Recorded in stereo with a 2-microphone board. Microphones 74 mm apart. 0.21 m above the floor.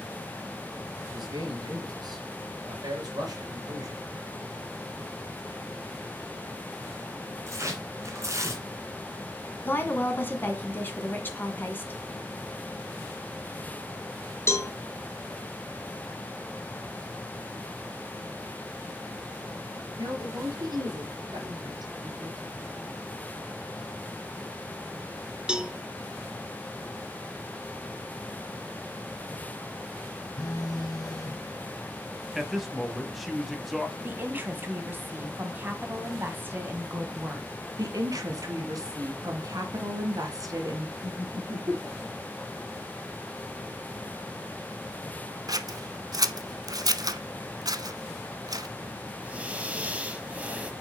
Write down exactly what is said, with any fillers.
This game includes this. My favorite's Russian inclusion. Line a well-buttered baking dish with a rich pie paste. No, it won't be easy. At this moment, she was exhausted. The interest we receive from capital invested in good work. The interest we receive from capital invested in...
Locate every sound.
1.1 s a man speaking: 70° right (ahead or behind), 5 m; by 4.1 s 65° right (ahead or behind), 3.5 m
7.5 s tearing paper: 45° right (ahead or behind), 2.5 m
9.7 s a woman speaking: 30° left (ahead or behind), 2 m
14.5 s a cowbell: 40° left (ahead or behind), 1.5 m
20.0 s a woman speaking: 70° right (ahead or behind), 3.5 m
25.5 s a cowbell: 10° right (ahead or behind), 0.6 m
30.4 s a phone buzzing: 55° left (ahead or behind), 2.5 m
32.4 s a man speaking: centre (ahead or behind), 1.1 m
34.0 s a woman speaking: 30° right (ahead or behind), 1.7 m
37.8 s a woman speaking: 60° right (ahead or behind), 2.5 m
41.0 s laughter: 30° right (ahead or behind), 5.5 m
45.5 s scissors: 65° right (ahead or behind), 0.6 m
49.2 s breathing: 20° right (ahead or behind), 1.3 m